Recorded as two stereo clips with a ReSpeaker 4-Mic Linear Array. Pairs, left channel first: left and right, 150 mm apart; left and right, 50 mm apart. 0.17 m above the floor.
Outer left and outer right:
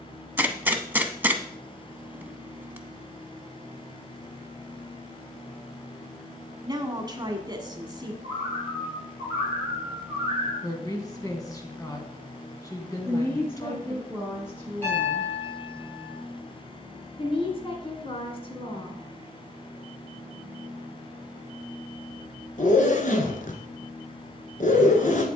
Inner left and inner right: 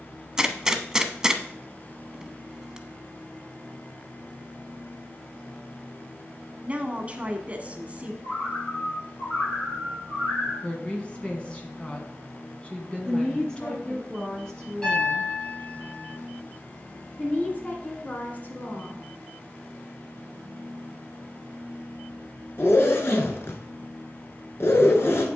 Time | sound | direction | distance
0.4 | a gunshot | 15° right (ahead or behind) | 0.8 m
6.6 | a woman speaking | 30° right (ahead or behind) | 1.3 m
8.2 | a bird | 70° left (ahead or behind) | 5 m
10.6 | a woman speaking | 25° left (ahead or behind) | 1.8 m
13.0 | a woman speaking | 15° left (ahead or behind) | 4 m
14.8 | a piano | 15° left (ahead or behind) | 5 m
17.2 | a woman speaking | 35° left (ahead or behind) | 2.5 m
22.6 | a zipper | 60° left (ahead or behind) | 1.5 m